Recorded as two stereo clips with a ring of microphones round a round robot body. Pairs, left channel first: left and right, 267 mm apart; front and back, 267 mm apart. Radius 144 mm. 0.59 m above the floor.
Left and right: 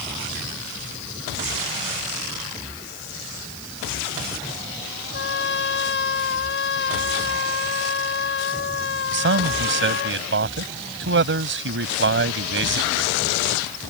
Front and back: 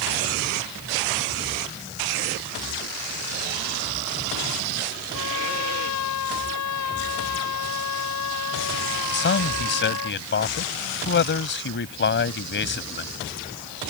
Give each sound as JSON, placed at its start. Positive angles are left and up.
{"t": 5.1, "sound": "a trumpet", "azimuth_deg": 40}
{"t": 9.1, "sound": "a man speaking", "azimuth_deg": -45}